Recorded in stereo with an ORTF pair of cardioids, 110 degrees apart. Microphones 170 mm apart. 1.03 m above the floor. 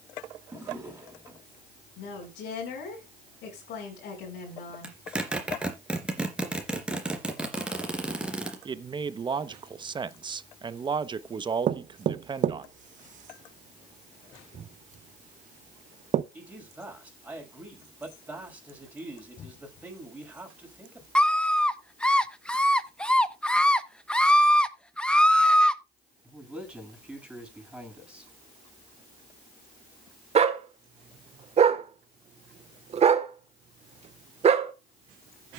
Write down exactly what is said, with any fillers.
"No dinner?" exclaimed Agamemnon. It made logical sense, and logic was all he could depend on. It is vast, I agree, but vast as it is, it is the thing we have to think about. Religion, the future is behind us.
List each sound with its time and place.
0.5 s a drawer: 15° right, 5 m
2.0 s a woman speaking: 70° left, 4.5 m
4.8 s a zipper: 5° right, 3 m
8.7 s a man speaking: 30° right, 0.9 m
11.7 s knocking: 45° right, 0.8 m
16.3 s a man speaking: 10° right, 5.5 m
21.1 s a scream: 5° left, 1.0 m
26.2 s a man speaking: 5° right, 7.5 m
30.4 s a dog barking: 40° right, 1.4 m